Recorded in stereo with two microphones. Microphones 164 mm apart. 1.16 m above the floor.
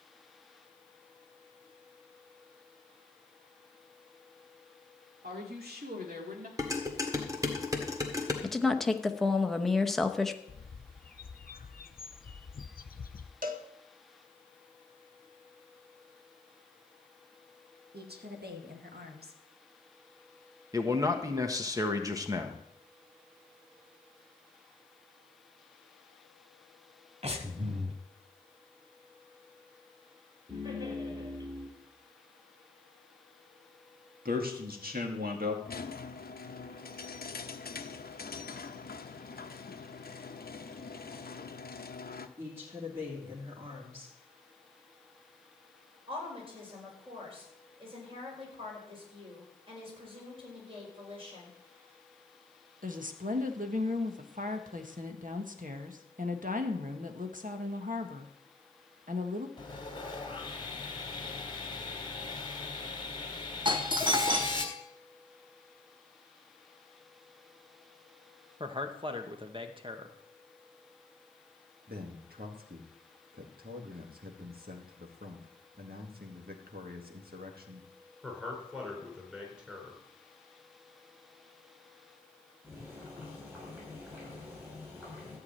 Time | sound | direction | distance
5.2 | a woman speaking | 80° right | 2.5 m
6.6 | dishes clattering | 20° right (ahead or behind) | 1.8 m
8.4 | a woman speaking | centre (ahead or behind) | 0.9 m
10.5 | a bird | 60° left (ahead or behind) | 0.6 m
13.4 | a cowbell | 60° right (ahead or behind) | 1.0 m
17.9 | a woman speaking | 75° right (ahead or behind) | 1.6 m
20.7 | a man speaking | 20° right (ahead or behind) | 1.3 m
27.2 | breathing | 40° right (ahead or behind) | 1.3 m
30.5 | laughter | 25° right (ahead or behind) | 4.5 m
34.2 | a man speaking | 65° right (ahead or behind) | 1.9 m
35.6 | a squeak | 70° left (ahead or behind) | 0.7 m
42.4 | a woman speaking | 35° right (ahead or behind) | 2.5 m
46.1 | a woman speaking | 35° right (ahead or behind) | 4.5 m
52.8 | a woman speaking | 55° right (ahead or behind) | 1.3 m
59.6 | sawing | 30° left (ahead or behind) | 2.5 m
63.6 | a doorbell | 30° right (ahead or behind) | 0.9 m
68.6 | a man speaking | 30° right (ahead or behind) | 1.2 m
71.9 | a man speaking | 70° right (ahead or behind) | 1.9 m
78.2 | a man speaking | 5° right (ahead or behind) | 4.5 m
82.6 | boiling | 15° right (ahead or behind) | 7.5 m